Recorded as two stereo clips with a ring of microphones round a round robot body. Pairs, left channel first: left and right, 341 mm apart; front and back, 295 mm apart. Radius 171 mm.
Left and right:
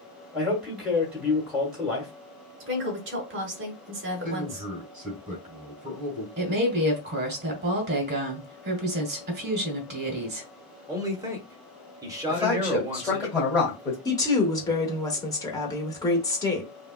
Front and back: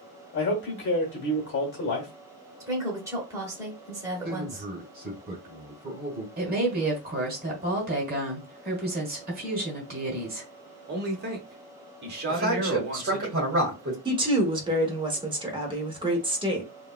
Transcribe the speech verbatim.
I hope you care to be recalled to life. Sprinkle with chopped parsley and serve at once. Hurt, said it may be, of course, that Baldagon represents a fusion of deities. Only think. He shot an arrow once struck upon a rock, but he too was buried in Westminster Abbey with great state.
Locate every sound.
0.3 s a man speaking: 5° right, 1.1 m
2.6 s a woman speaking: 105° right, 1.1 m
4.2 s a man speaking: 145° right, 1.5 m
6.4 s a woman speaking: 135° right, 1.3 m
10.9 s a man speaking: 165° right, 1.0 m
12.3 s a man speaking: 165° left, 1.4 m
14.1 s a woman speaking: 145° left, 0.9 m